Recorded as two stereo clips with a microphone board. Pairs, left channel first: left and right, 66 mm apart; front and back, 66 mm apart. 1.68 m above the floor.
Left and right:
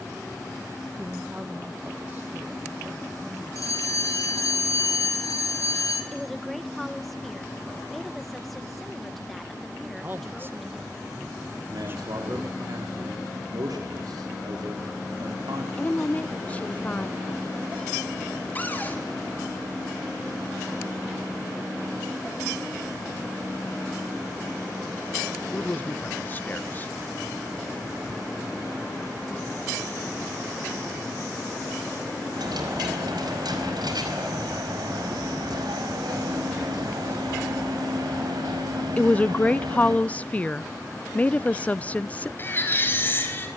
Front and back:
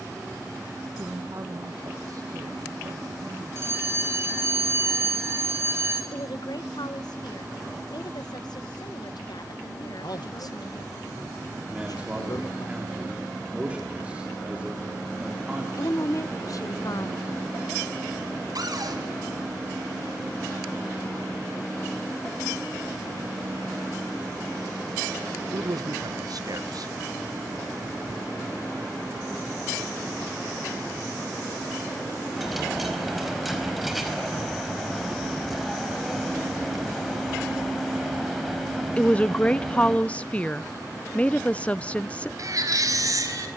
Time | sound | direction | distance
1.0 | a woman speaking | 150° right | 1.4 m
3.5 | a bell | 130° left | 3.5 m
6.1 | a woman speaking | 5° left | 1.5 m
9.8 | a man speaking | 30° right | 1.1 m
11.7 | a man speaking | 105° right | 4 m
15.8 | a woman speaking | 25° left | 0.9 m
18.6 | a cupboard door | 155° left | 4 m
25.5 | a man speaking | 155° left | 1.0 m
32.3 | a dropped coin | 90° right | 5 m
39.0 | a woman speaking | 45° left | 0.5 m
42.4 | a baby crying | 150° left | 3.5 m